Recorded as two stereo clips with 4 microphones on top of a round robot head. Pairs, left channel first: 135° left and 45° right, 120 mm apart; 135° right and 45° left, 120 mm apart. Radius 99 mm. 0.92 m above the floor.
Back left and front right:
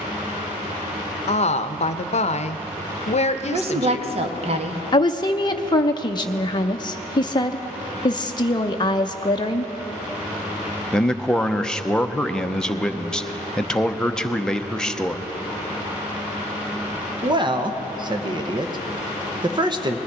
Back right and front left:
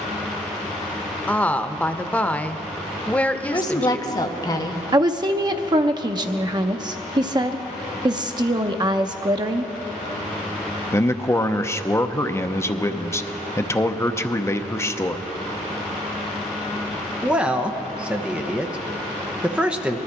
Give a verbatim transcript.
Ah, by the by, where is Where's the black silk, Patty? I was saving it for an occasion, Your Highness, he said, his steely eyes glittering. Then the coroner swore her in as a witness and told her to relate her story. Well, said the idiot, the first and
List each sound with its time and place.
1.3 s a woman speaking: 145° left, 0.7 m
3.5 s a woman speaking: 80° right, 1.3 m
4.9 s a woman speaking: 90° left, 0.6 m
10.9 s a man speaking: 150° right, 0.8 m
17.2 s a man speaking: 30° right, 1.0 m